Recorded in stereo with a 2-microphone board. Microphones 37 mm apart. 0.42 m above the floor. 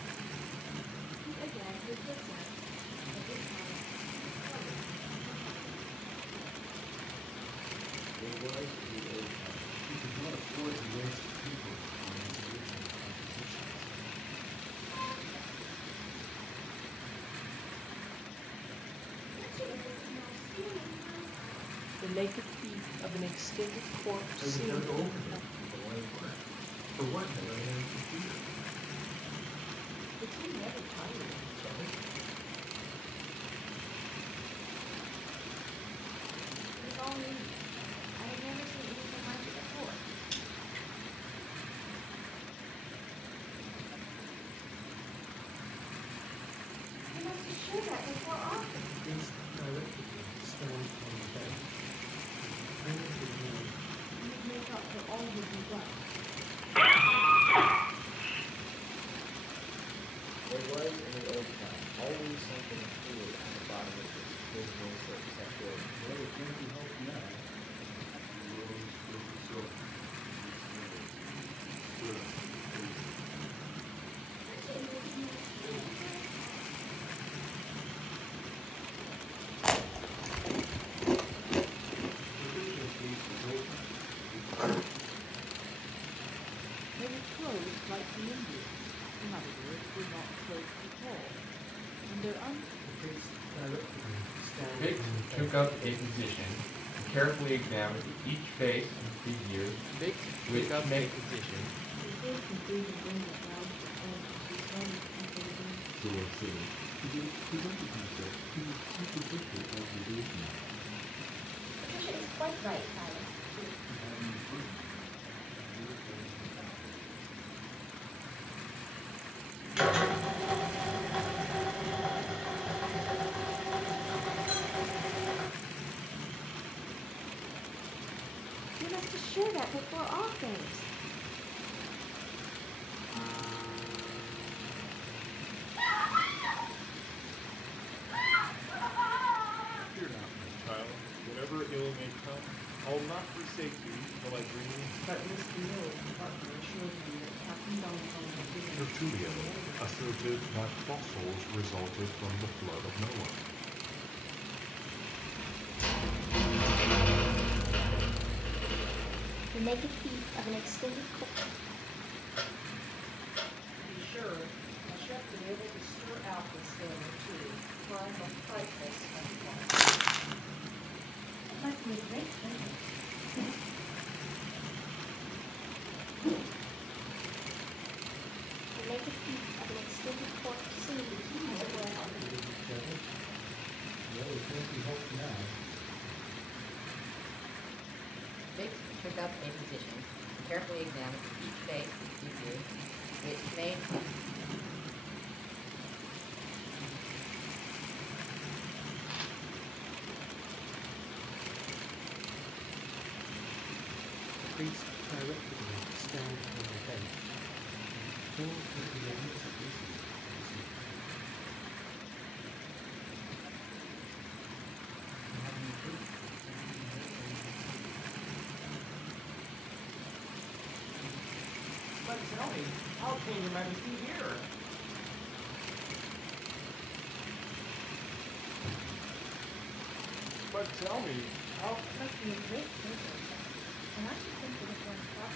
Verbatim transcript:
The naked feet of an extended corpse seemed to open For what have I had to fear? The two never tired of each other. It was all new. I had never seen anything like it before. You must have shared that before often. The priest directed me to stand upon the bench and proclaim his name. You would make up for all his neglect. There was, in the old time, always something cruel at the bottom of this business of sexual... Well, it can't be helped now. The rose broke herself in this maze and stood up to face it. Such a naked mouse, she ain't gonna talk. The original case was opened with the... They were clothed like the Indian. In other words, were not clothed at all. And their un... The priest directed me to stand... Fix took up a position and carefully examined each face and figure. Fix took up a position. Your third conclusion brings us now to the point as we started to consider the... So I said, they presented himself to your superficial observation. Patricia is quite right, Silas. She... He had no burden to let down, and therefore he bound. You must assure that before all things. Fear not, my child. Whatever ill may come, I'll not forsake thee till I bring thee home. But Mister Mills, the butler, assured him that Captain Donnithorne had given Tertullio asserted that fossils resulted from the flood of Noah. The naked feet of an extended corpse. To be sure, I shan't been able to stir out this scanning tube, for I'm a frightful scuffball. It must be a great privilege. The naked feet of an extended corpse seemed, as it were, tired of each other. Well, it can't be helped now. Fix took up a position and carefully examined each face and figure, which made... The priest directed me to stand upon the bench and proclaim her name. It's amazing, isn't it? He had no burden to let down, and therefore he bound. But tell me, how came your majesty here? But tell me, how... It must be a great privilege. And I should think that if one fought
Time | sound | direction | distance
1.2 | a woman speaking | 30° right (ahead or behind) | 1.1 m
8.2 | a man speaking | 35° left (ahead or behind) | 3 m
9.9 | a man speaking | 5° right (ahead or behind) | 1.5 m
14.9 | a violin | 45° left (ahead or behind) | 2.5 m
19.4 | a woman speaking | 45° left (ahead or behind) | 5 m
22.0 | a woman speaking | centre (ahead or behind) | 0.9 m
24.4 | a man speaking | 25° right (ahead or behind) | 4 m
30.2 | a woman speaking | 10° right (ahead or behind) | 1.4 m
36.8 | a woman speaking | 5° right (ahead or behind) | 1.3 m
40.3 | a crack | 20° left (ahead or behind) | 3.5 m
47.1 | a woman speaking | 45° right (ahead or behind) | 4.5 m
48.9 | a man speaking | centre (ahead or behind) | 1.9 m
54.2 | a woman speaking | 10° right (ahead or behind) | 1.5 m
56.6 | a scream | 10° left (ahead or behind) | 1.2 m
60.5 | a man speaking | 40° left (ahead or behind) | 1.6 m
66.0 | a man speaking | 25° left (ahead or behind) | 3.5 m
68.3 | a man speaking | 60° right (ahead or behind) | 3 m
74.5 | a woman speaking | 40° left (ahead or behind) | 4 m
79.6 | chewing | 15° left (ahead or behind) | 0.6 m
82.3 | a man speaking | 60° left (ahead or behind) | 3 m
84.5 | writing | 20° right (ahead or behind) | 0.8 m
87.0 | a woman speaking | 20° right (ahead or behind) | 0.8 m
92.8 | a man speaking | 55° right (ahead or behind) | 3.5 m
94.8 | a man speaking | 60° left (ahead or behind) | 2.5 m
100.0 | a man speaking | 20° right (ahead or behind) | 0.8 m
102.0 | a woman speaking | 40° left (ahead or behind) | 1.3 m
106.0 | a man speaking | 40° left (ahead or behind) | 2.5 m
111.8 | a woman speaking | 50° right (ahead or behind) | 2.5 m
113.9 | a man speaking | 60° left (ahead or behind) | 3 m
119.8 | a drill | 25° right (ahead or behind) | 2 m
124.5 | a clink | 60° right (ahead or behind) | 2.5 m
128.8 | a woman speaking | 25° left (ahead or behind) | 0.8 m
133.1 | a guitar | 60° left (ahead or behind) | 0.9 m
135.8 | a scream | 50° left (ahead or behind) | 4.5 m
140.0 | a man speaking | 25° left (ahead or behind) | 1.0 m
145.0 | a woman speaking | 5° right (ahead or behind) | 1.4 m
148.7 | a man speaking | 10° left (ahead or behind) | 1.1 m
155.1 | a rattle | 45° left (ahead or behind) | 1.2 m
159.5 | a woman speaking | 20° right (ahead or behind) | 1.1 m
161.3 | ticking | 45° left (ahead or behind) | 4 m
163.8 | a woman speaking | 30° right (ahead or behind) | 4.5 m
169.7 | crumpling | 5° right (ahead or behind) | 0.6 m
171.5 | a woman speaking | 50° left (ahead or behind) | 3 m
173.4 | a whoosh | 45° left (ahead or behind) | 4 m
178.8 | a woman speaking | 25° right (ahead or behind) | 1.1 m
181.1 | a woman speaking | 55° right (ahead or behind) | 3 m
184.1 | a man speaking | 50° right (ahead or behind) | 2.5 m
188.6 | a man speaking | 25° left (ahead or behind) | 1.6 m
193.9 | a sliding door | 20° left (ahead or behind) | 3 m
199.1 | a camera shutter | 40° right (ahead or behind) | 1.3 m
204.4 | a man speaking | 20° left (ahead or behind) | 1.0 m
208.7 | a man speaking | 50° left (ahead or behind) | 4.5 m
215.3 | a man speaking | 30° right (ahead or behind) | 4 m
222.1 | a man speaking | 10° right (ahead or behind) | 1.7 m
228.6 | a cupboard door | 20° right (ahead or behind) | 0.7 m
230.5 | a man speaking | 20° left (ahead or behind) | 0.8 m
231.8 | a woman speaking | 35° left (ahead or behind) | 1.2 m